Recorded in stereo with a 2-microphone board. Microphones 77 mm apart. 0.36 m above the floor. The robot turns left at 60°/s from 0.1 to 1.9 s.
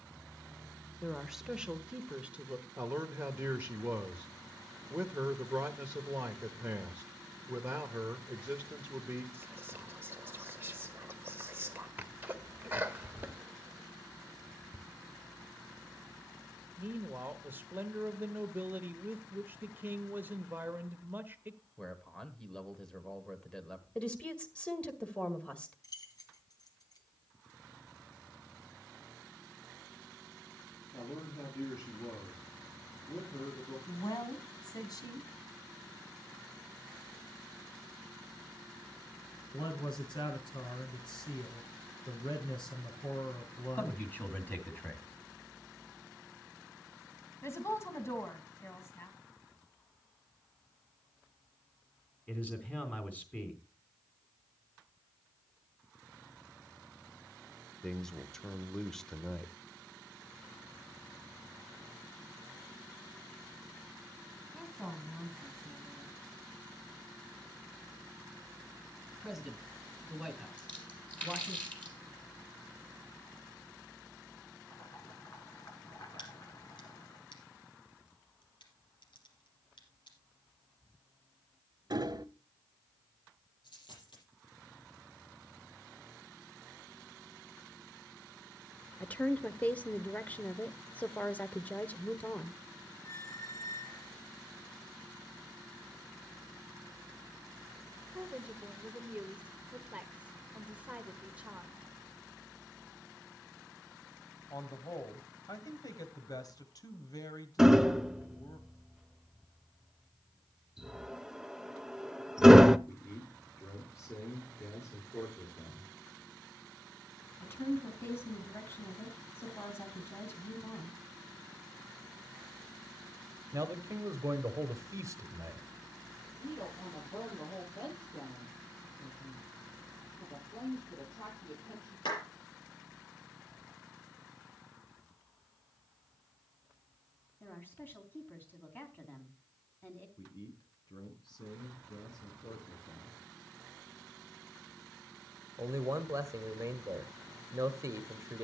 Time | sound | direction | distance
1.0 | a woman speaking | centre (ahead or behind) | 1.0 m
2.8 | a man speaking | 20° right (ahead or behind) | 1.2 m
9.3 | whispering | 30° right (ahead or behind) | 1.2 m
12.0 | a sneeze | 25° right (ahead or behind) | 1.4 m
16.8 | a man speaking | 25° right (ahead or behind) | 1.1 m
21.8 | a man speaking | 10° left (ahead or behind) | 1.5 m
23.9 | a woman speaking | 15° left (ahead or behind) | 1.7 m
25.8 | keys jangling | 55° left (ahead or behind) | 2 m
30.9 | a man speaking | 40° left (ahead or behind) | 6 m
33.9 | a woman speaking | 60° left (ahead or behind) | 3 m
39.5 | a man speaking | 75° left (ahead or behind) | 4.5 m
43.8 | a man speaking | 25° left (ahead or behind) | 2.5 m
47.4 | a woman speaking | 35° left (ahead or behind) | 2.5 m
52.3 | a man speaking | 20° left (ahead or behind) | 3.5 m
57.8 | a man speaking | 5° left (ahead or behind) | 0.9 m
64.5 | a woman speaking | centre (ahead or behind) | 2.5 m
69.1 | a man speaking | centre (ahead or behind) | 3 m
70.6 | a splash | 20° left (ahead or behind) | 3.5 m
74.7 | boiling | 50° left (ahead or behind) | 5 m
76.2 | a crack | 85° left | 3.5 m
81.9 | hammering | 60° right (ahead or behind) | 0.6 m
83.6 | a dropped coin | 80° left | 6.5 m
89.0 | a woman speaking | 20° left (ahead or behind) | 0.8 m
93.0 | a squeak | 40° left (ahead or behind) | 0.7 m
98.1 | a woman speaking | 20° right (ahead or behind) | 1.5 m
104.5 | a man speaking | 55° left (ahead or behind) | 1.9 m
107.6 | hammering | 5° right (ahead or behind) | 0.5 m
112.9 | a man speaking | 35° left (ahead or behind) | 7 m
117.4 | a woman speaking | 30° left (ahead or behind) | 3.5 m
123.5 | a man speaking | 40° right (ahead or behind) | 1.2 m
126.4 | a woman speaking | 75° left (ahead or behind) | 8.5 m
132.1 | a clap | 80° left | 6.5 m
137.4 | a woman speaking | 25° left (ahead or behind) | 3.5 m
140.2 | a man speaking | 65° left (ahead or behind) | 3.5 m
145.6 | a man speaking | 40° right (ahead or behind) | 1.5 m